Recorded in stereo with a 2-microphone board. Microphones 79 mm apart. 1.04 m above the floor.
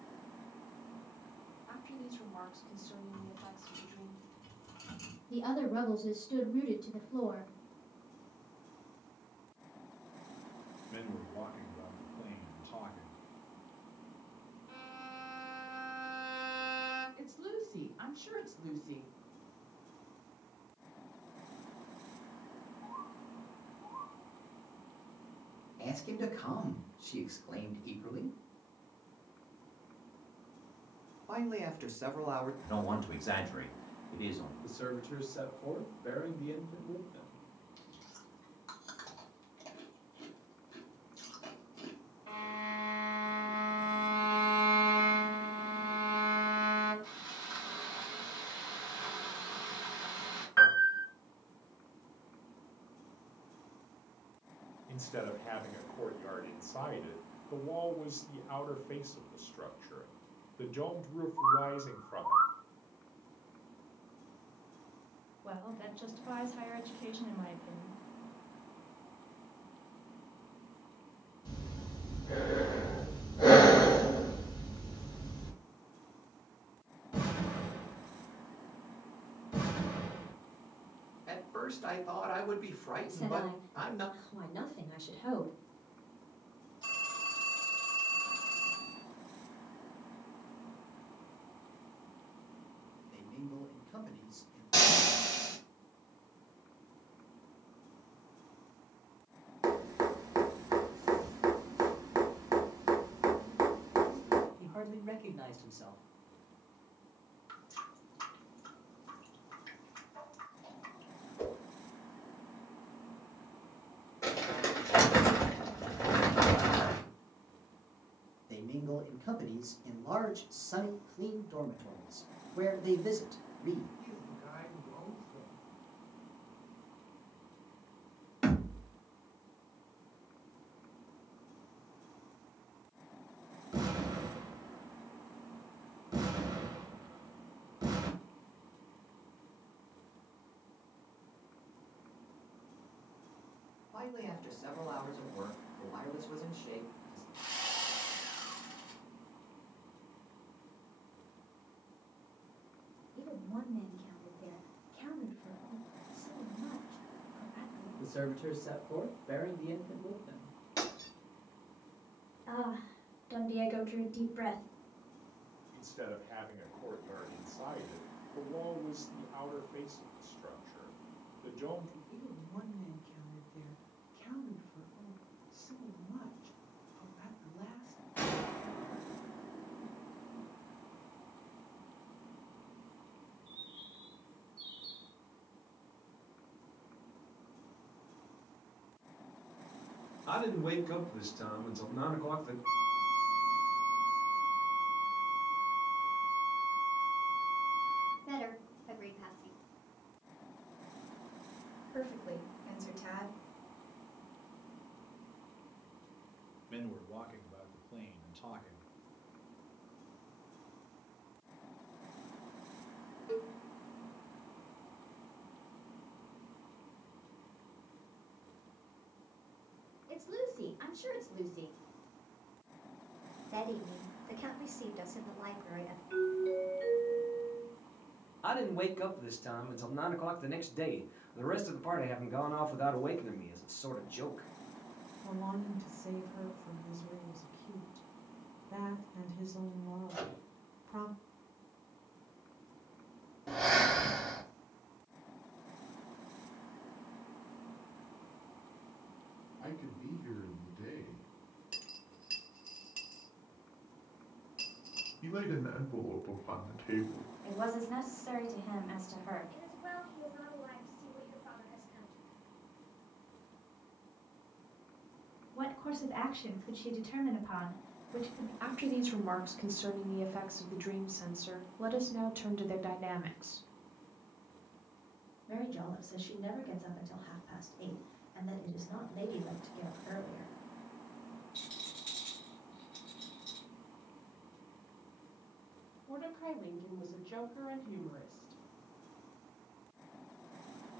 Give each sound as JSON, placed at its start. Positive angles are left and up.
{"t": 1.7, "sound": "a woman speaking", "side_deg": 50, "distance_m": 1.3}
{"t": 3.1, "sound": "a rattle", "side_deg": 45, "distance_m": 1.2}
{"t": 5.3, "sound": "a woman speaking", "side_deg": 65, "distance_m": 0.6}
{"t": 10.9, "sound": "a man speaking", "side_deg": 35, "distance_m": 0.5}
{"t": 14.7, "sound": "a violin", "side_deg": 50, "distance_m": 1.4}
{"t": 17.2, "sound": "a woman speaking", "side_deg": -55, "distance_m": 0.6}
{"t": 22.8, "sound": "a bird", "side_deg": 30, "distance_m": 1.1}
{"t": 25.8, "sound": "a man speaking", "side_deg": 45, "distance_m": 1.0}
{"t": 31.3, "sound": "a man speaking", "side_deg": -35, "distance_m": 0.5}
{"t": 32.6, "sound": "a man speaking", "side_deg": 55, "distance_m": 0.7}
{"t": 34.6, "sound": "a man speaking", "side_deg": 55, "distance_m": 1.6}
{"t": 37.8, "sound": "chewing", "side_deg": 55, "distance_m": 0.8}
{"t": 42.3, "sound": "a violin", "side_deg": 70, "distance_m": 1.3}
{"t": 47.0, "sound": "sawing", "side_deg": 60, "distance_m": 1.5}
{"t": 50.6, "sound": "a piano", "side_deg": 40, "distance_m": 1.4}
{"t": 54.9, "sound": "a man speaking", "side_deg": 30, "distance_m": 0.5}
{"t": 61.4, "sound": "a bird", "side_deg": 0, "distance_m": 0.5}
{"t": 65.4, "sound": "a woman speaking", "side_deg": -20, "distance_m": 0.6}
{"t": 71.5, "sound": "breathing", "side_deg": 65, "distance_m": 0.8}
{"t": 77.1, "sound": "an explosion", "side_deg": 75, "distance_m": 1.7}
{"t": 81.3, "sound": "a man speaking", "side_deg": 45, "distance_m": 1.1}
{"t": 83.1, "sound": "a woman speaking", "side_deg": 55, "distance_m": 0.9}
{"t": 86.8, "sound": "a phone ringing", "side_deg": 80, "distance_m": 1.3}
{"t": 93.1, "sound": "a man speaking", "side_deg": 5, "distance_m": 0.8}
{"t": 94.7, "sound": "frying", "side_deg": 60, "distance_m": 1.4}
{"t": 99.6, "sound": "dripping", "side_deg": -50, "distance_m": 0.8}
{"t": 104.6, "sound": "a man speaking", "side_deg": -35, "distance_m": 0.7}
{"t": 107.5, "sound": "a running tap", "side_deg": 70, "distance_m": 1.2}
{"t": 111.4, "sound": "a whoosh", "side_deg": 30, "distance_m": 0.6}
{"t": 114.2, "sound": "crumpling", "side_deg": 40, "distance_m": 1.1}
{"t": 118.5, "sound": "a man speaking", "side_deg": -45, "distance_m": 0.8}
{"t": 124.0, "sound": "a woman speaking", "side_deg": 25, "distance_m": 1.4}
{"t": 128.4, "sound": "a thud", "side_deg": 5, "distance_m": 0.8}
{"t": 133.7, "sound": "an explosion", "side_deg": -55, "distance_m": 0.7}
{"t": 143.9, "sound": "a man speaking", "side_deg": 50, "distance_m": 1.4}
{"t": 147.3, "sound": "sawing", "side_deg": 70, "distance_m": 1.9}
{"t": 153.2, "sound": "a woman speaking", "side_deg": 20, "distance_m": 1.3}
{"t": 158.0, "sound": "a man speaking", "side_deg": 25, "distance_m": 1.0}
{"t": 160.8, "sound": "breaking glass", "side_deg": 50, "distance_m": 0.7}
{"t": 162.5, "sound": "a woman speaking", "side_deg": 35, "distance_m": 0.9}
{"t": 165.7, "sound": "a man speaking", "side_deg": -45, "distance_m": 0.7}
{"t": 172.1, "sound": "a woman speaking", "side_deg": 55, "distance_m": 1.2}
{"t": 178.2, "sound": "a gunshot", "side_deg": 25, "distance_m": 0.6}
{"t": 183.5, "sound": "a bird", "side_deg": 5, "distance_m": 1.0}
{"t": 190.2, "sound": "a man speaking", "side_deg": 60, "distance_m": 1.3}
{"t": 192.6, "sound": "a trumpet", "side_deg": -35, "distance_m": 0.7}
{"t": 198.3, "sound": "a woman speaking", "side_deg": 25, "distance_m": 0.6}
{"t": 201.9, "sound": "a woman speaking", "side_deg": 45, "distance_m": 1.1}
{"t": 206.7, "sound": "a man speaking", "side_deg": 5, "distance_m": 0.5}
{"t": 213.3, "sound": "a cowbell", "side_deg": 35, "distance_m": 1.1}
{"t": 220.1, "sound": "a woman speaking", "side_deg": -45, "distance_m": 0.7}
{"t": 223.5, "sound": "a woman speaking", "side_deg": -35, "distance_m": 0.6}
{"t": 226.1, "sound": "a doorbell", "side_deg": 30, "distance_m": 1.1}
{"t": 228.4, "sound": "a man speaking", "side_deg": 25, "distance_m": 0.5}
{"t": 235.2, "sound": "a woman speaking", "side_deg": -35, "distance_m": 0.7}
{"t": 240.1, "sound": "a microwave", "side_deg": 25, "distance_m": 1.2}
{"t": 243.5, "sound": "breathing", "side_deg": 5, "distance_m": 0.5}
{"t": 249.6, "sound": "a man speaking", "side_deg": 65, "distance_m": 1.9}
{"t": 251.7, "sound": "a dropped coin", "side_deg": -15, "distance_m": 0.7}
{"t": 255.2, "sound": "a man speaking", "side_deg": 35, "distance_m": 0.6}
{"t": 257.4, "sound": "a woman speaking", "side_deg": 30, "distance_m": 1.3}
{"t": 259.5, "sound": "a woman speaking", "side_deg": 5, "distance_m": 1.1}
{"t": 265.6, "sound": "a woman speaking", "side_deg": 85, "distance_m": 1.7}
{"t": 268.6, "sound": "a woman speaking", "side_deg": -25, "distance_m": 0.6}
{"t": 275.5, "sound": "a woman speaking", "side_deg": 65, "distance_m": 1.3}
{"t": 281.5, "sound": "a rattle", "side_deg": 20, "distance_m": 1.3}
{"t": 286.1, "sound": "a woman speaking", "side_deg": 65, "distance_m": 0.9}